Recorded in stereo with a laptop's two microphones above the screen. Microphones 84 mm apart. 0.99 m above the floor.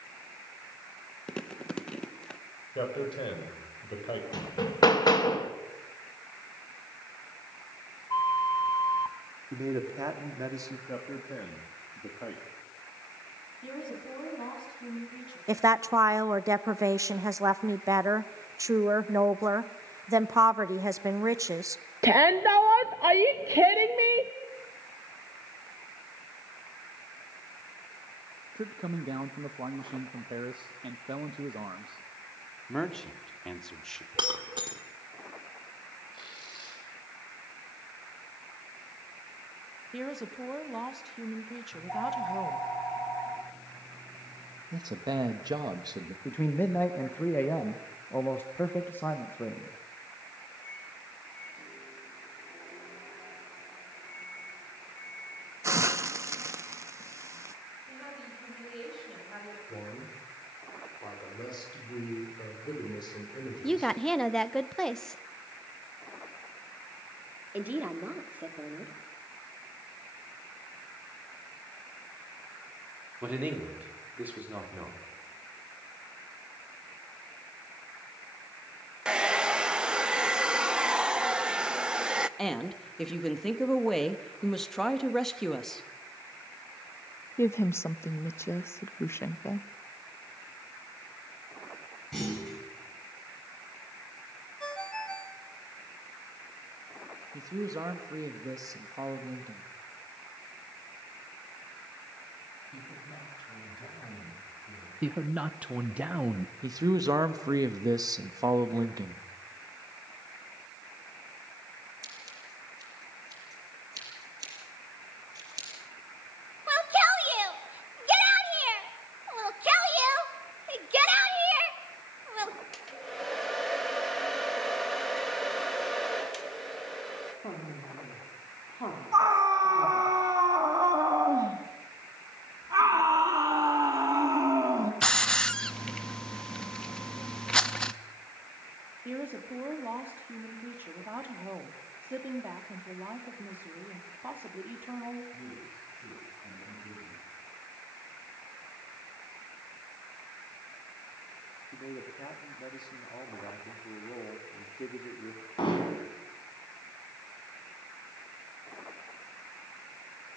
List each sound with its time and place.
1.3 s chewing: 10° left (ahead or behind), 1.1 m
2.8 s a man speaking: 85° left, 4 m
4.3 s hammering: 55° left (ahead or behind), 1.0 m
8.1 s a flute: 55° left (ahead or behind), 0.6 m
9.5 s a man speaking: 45° right (ahead or behind), 2.5 m
10.9 s a man speaking: 30° left (ahead or behind), 2 m
13.6 s a woman speaking: 75° left (ahead or behind), 8 m
15.5 s a woman speaking: 40° right (ahead or behind), 0.7 m
22.0 s a shout: 35° right (ahead or behind), 0.7 m
28.6 s a man speaking: 75° right (ahead or behind), 0.7 m
32.7 s a man speaking: 5° left (ahead or behind), 1.7 m
34.1 s breaking glass: 70° right (ahead or behind), 1.8 m
36.1 s tearing paper: 75° left (ahead or behind), 6 m
39.9 s a woman speaking: 5° right (ahead or behind), 0.9 m
41.7 s a phone ringing: 15° left (ahead or behind), 4 m
44.7 s a man speaking: 55° right (ahead or behind), 0.9 m
46.2 s a man speaking: 25° left (ahead or behind), 0.9 m
50.6 s a microwave: 25° left (ahead or behind), 7.5 m
55.6 s a hiss: 35° right (ahead or behind), 0.6 m
57.9 s a woman speaking: centre (ahead or behind), 7.5 m
59.7 s a man speaking: 60° left (ahead or behind), 4 m
63.6 s a woman speaking: 5° left (ahead or behind), 0.6 m
67.5 s a woman speaking: 20° right (ahead or behind), 2 m
73.2 s a man speaking: 20° right (ahead or behind), 2.5 m
79.0 s a hair dryer: 10° right (ahead or behind), 0.6 m
82.4 s a woman speaking: 5° left (ahead or behind), 0.9 m
87.4 s a woman speaking: 30° left (ahead or behind), 0.6 m
92.1 s a clunk: 5° left (ahead or behind), 7.5 m
94.6 s a ringtone: 10° left (ahead or behind), 2.5 m
97.3 s a man speaking: 45° right (ahead or behind), 1.3 m
102.7 s a man speaking: 70° left (ahead or behind), 6 m
105.0 s a man speaking: 15° right (ahead or behind), 0.7 m
106.6 s a man speaking: 50° right (ahead or behind), 0.8 m
112.0 s scissors: 45° right (ahead or behind), 6 m
116.7 s a shout: 20° right (ahead or behind), 1.3 m
122.7 s a hair dryer: centre (ahead or behind), 1.4 m
127.4 s a woman speaking: 75° left (ahead or behind), 2.5 m
129.1 s a scream: 45° right (ahead or behind), 1.5 m
135.0 s a hiss: 10° left (ahead or behind), 0.6 m
139.1 s a woman speaking: 25° right (ahead or behind), 1.5 m
145.3 s a man speaking: 20° right (ahead or behind), 7 m
151.7 s a man speaking: 65° left (ahead or behind), 2.5 m
155.6 s hammering: 80° left, 3.5 m